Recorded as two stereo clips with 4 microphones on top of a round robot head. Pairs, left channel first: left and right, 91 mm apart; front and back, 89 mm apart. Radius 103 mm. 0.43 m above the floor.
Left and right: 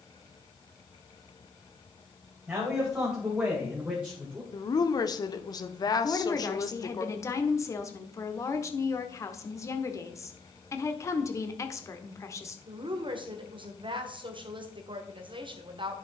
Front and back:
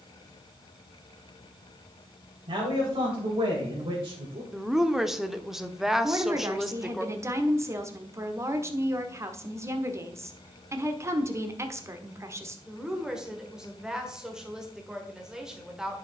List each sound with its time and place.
2.5 s a man speaking: 165° right, 4 m
4.5 s a woman speaking: 95° left, 1.1 m
6.0 s a woman speaking: 135° left, 1.5 m
12.7 s a woman speaking: 100° right, 1.5 m